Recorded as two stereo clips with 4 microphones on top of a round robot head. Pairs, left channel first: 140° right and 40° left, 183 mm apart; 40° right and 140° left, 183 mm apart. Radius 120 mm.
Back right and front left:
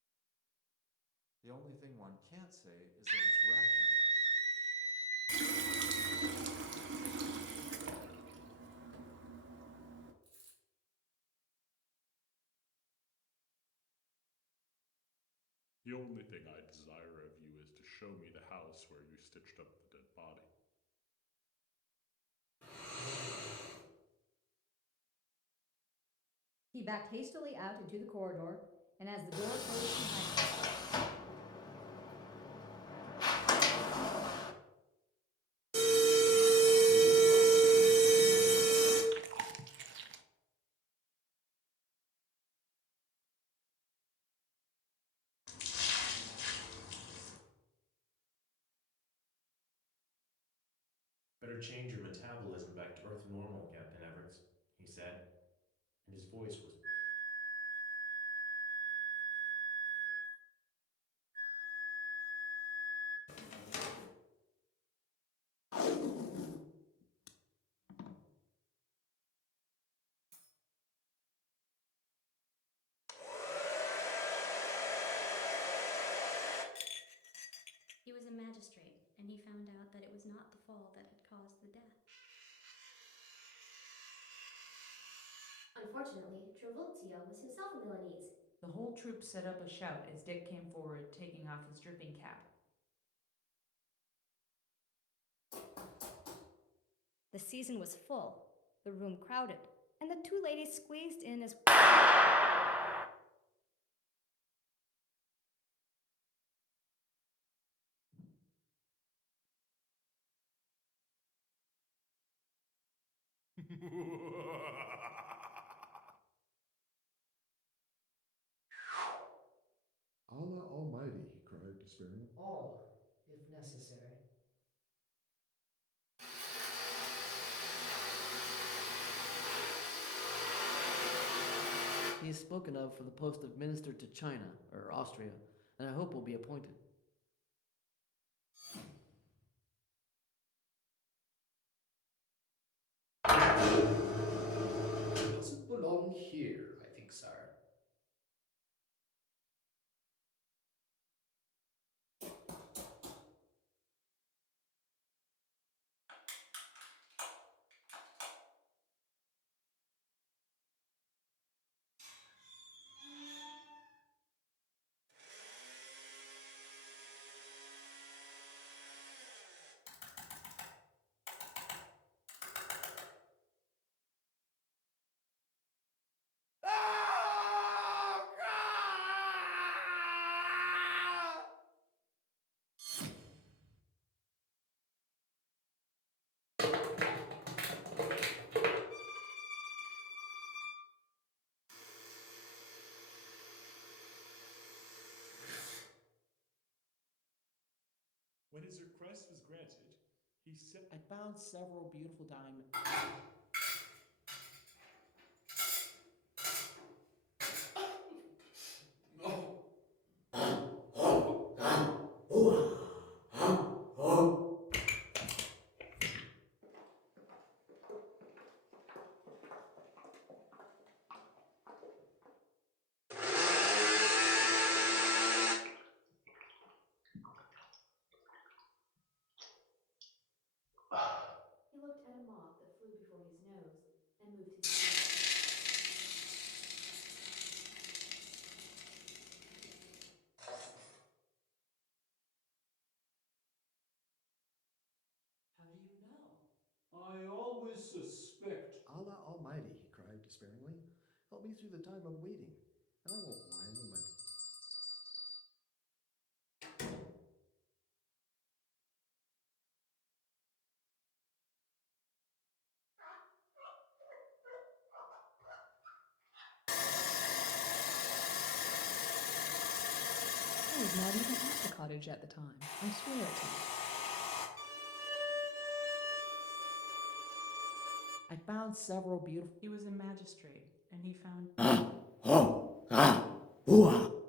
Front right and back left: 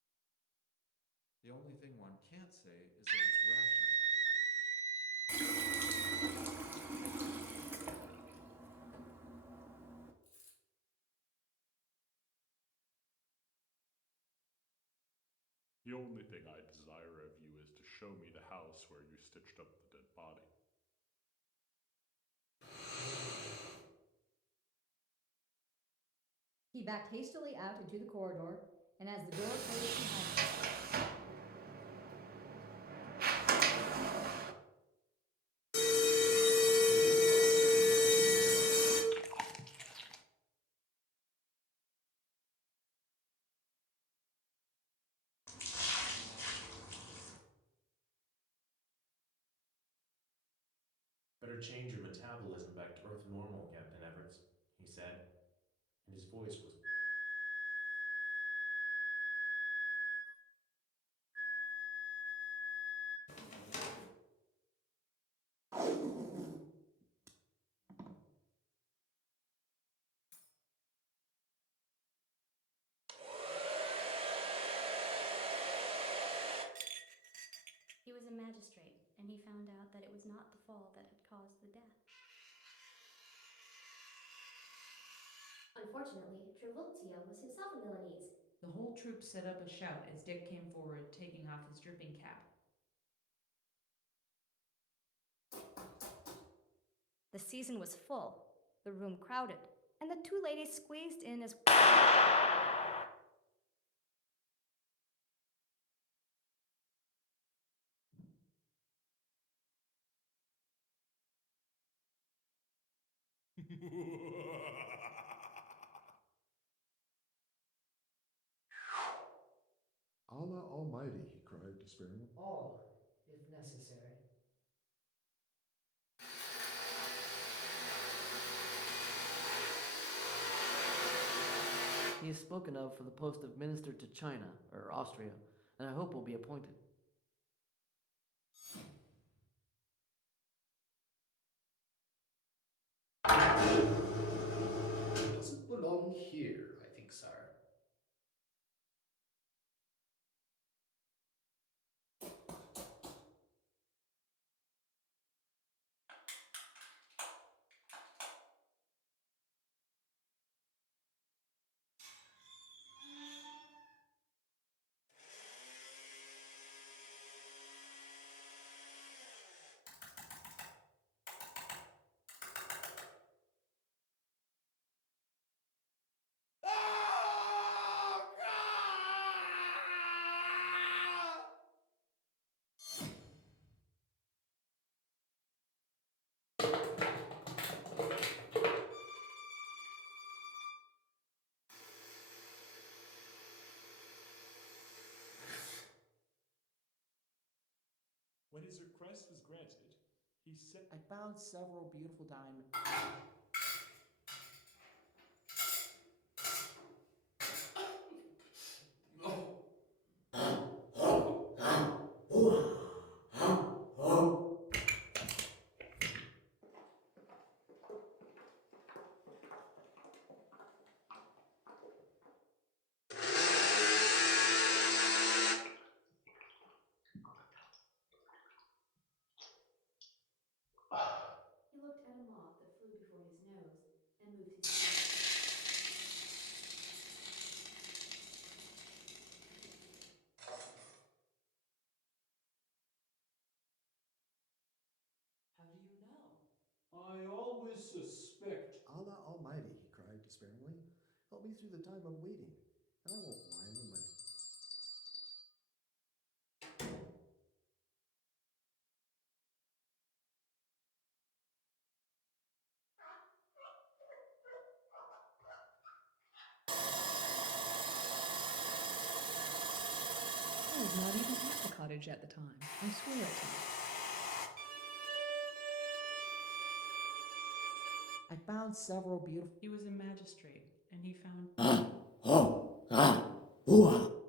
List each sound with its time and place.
1.4 s a man speaking: 30° right, 1.0 m
3.1 s a scream: 90° left, 0.8 m
5.3 s a running tap: 60° left, 0.6 m
10.2 s a dropped coin: 10° left, 3 m
15.8 s a man speaking: 120° right, 0.8 m
22.6 s snoring: 60° right, 3 m
26.7 s a woman speaking: 95° left, 0.8 m
29.3 s a sliding door: 155° left, 0.7 m
35.7 s an alarm: 15° right, 1.6 m
39.1 s chewing: 45° left, 0.5 m
45.5 s a splash: 115° right, 1.5 m
51.4 s a man speaking: 75° left, 1.9 m
56.8 s a flute: 55° left, 3.5 m
61.4 s a flute: 60° left, 1.3 m
63.3 s a crack: 90° right, 1.0 m
65.7 s tape being pulled: 145° right, 0.5 m
70.3 s a dropped coin: 15° right, 2.5 m
73.1 s a hair dryer: 160° left, 1.0 m
76.8 s a clink: 170° left, 0.5 m
78.1 s a woman speaking: 140° right, 1.2 m
82.1 s cutlery clinking: 50° left, 1.3 m
85.8 s a woman speaking: 25° left, 3 m
88.6 s a woman speaking: 65° right, 1.6 m
95.5 s running footsteps: 80° right, 2 m
97.3 s a woman speaking: 125° right, 0.6 m
101.7 s a clap: 35° right, 0.7 m
108.1 s a thud: 25° right, 3.5 m
113.6 s laughter: 40° right, 0.6 m
118.7 s a whoosh: 60° left, 2 m
120.3 s a man speaking: 50° left, 0.6 m
122.4 s a man speaking: 60° left, 3 m
126.2 s sawing: 15° right, 2.5 m
132.2 s a man speaking: 140° right, 0.7 m
138.5 s a thud: 40° right, 2 m
143.2 s a drill: 45° right, 4 m
145.3 s a man speaking: straight ahead, 1.8 m
152.2 s running footsteps: 65° left, 0.9 m; by 153.2 s 45° left, 1.2 m
156.1 s crushing: 55° left, 4 m
162.0 s a squeak: 90° left, 1.9 m
165.1 s a blender: 10° left, 1.0 m
169.9 s typing on a keyboard: 85° right, 2.5 m
176.6 s a scream: 35° right, 0.7 m
182.8 s a thud: 30° left, 0.5 m
186.6 s a rattle: 15° left, 0.7 m
188.9 s a violin: 50° right, 3.5 m
191.7 s a buzzer: 40° left, 2 m
198.5 s a man speaking: 15° left, 1.0 m
200.9 s a woman speaking: 160° right, 0.9 m
202.7 s dishes clattering: straight ahead, 2.5 m
207.8 s crying: 40° right, 4 m
210.3 s a shout: 40° right, 4 m
214.7 s a pop: 170° left, 0.7 m
216.6 s footsteps: 70° left, 1.3 m; by 222.4 s 50° right, 3 m
223.1 s a blender: 35° right, 0.5 m
225.7 s a gasp: 20° left, 1.6 m
231.7 s a woman speaking: 105° left, 2.5 m
234.6 s frying: 110° right, 1.5 m
240.4 s a drawer: 110° left, 1.9 m
245.5 s a woman speaking: 30° left, 3 m
246.9 s a man speaking: 30° left, 2.5 m
248.9 s a man speaking: 110° left, 0.9 m
253.1 s a bell: 60° right, 1.1 m
256.6 s a door slam: 100° right, 2 m
263.0 s a squeak: straight ahead, 1.8 m
266.7 s sawing: 160° right, 0.6 m
270.7 s a woman speaking: 160° left, 0.5 m
272.6 s a hair dryer: 85° right, 0.6 m
274.6 s a violin: 110° left, 0.8 m
278.3 s a woman speaking: 80° right, 0.5 m
279.6 s a woman speaking: 30° right, 1.0 m
281.6 s a shout: 65° right, 0.5 m